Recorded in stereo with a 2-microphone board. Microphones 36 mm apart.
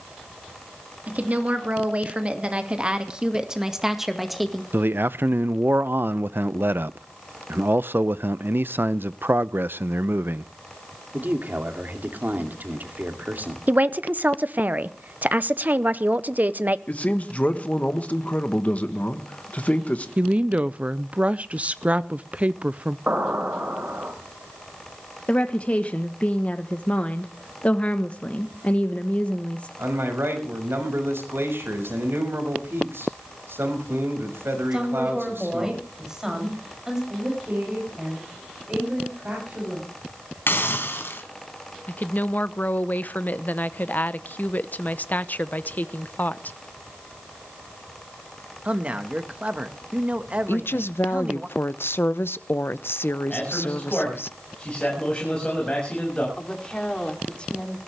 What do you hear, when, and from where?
1.1 s a woman speaking: 45° right (ahead or behind), 3 m; by 4.6 s centre (ahead or behind), 1.6 m
4.7 s a man speaking: 70° right (ahead or behind), 0.5 m
11.1 s a man speaking: 50° right (ahead or behind), 2.5 m
13.7 s a man speaking: 50° right (ahead or behind), 0.8 m
16.9 s a man speaking: 35° left (ahead or behind), 1.3 m
20.2 s a woman speaking: 35° right (ahead or behind), 0.5 m
23.1 s an explosion: 55° right (ahead or behind), 4.5 m
25.3 s a woman speaking: 40° left (ahead or behind), 1.2 m
29.8 s a man speaking: 85° right, 6 m
34.7 s a woman speaking: 20° right (ahead or behind), 7 m
37.1 s a woman speaking: 35° right (ahead or behind), 8.5 m
40.5 s a hiss: 70° left (ahead or behind), 3.5 m
41.9 s a woman speaking: 45° left (ahead or behind), 0.8 m
48.6 s a man speaking: 30° right (ahead or behind), 1.5 m
50.5 s a woman speaking: 75° left (ahead or behind), 0.7 m
53.3 s a man speaking: 20° left (ahead or behind), 6.5 m
56.4 s a woman speaking: 30° left (ahead or behind), 3 m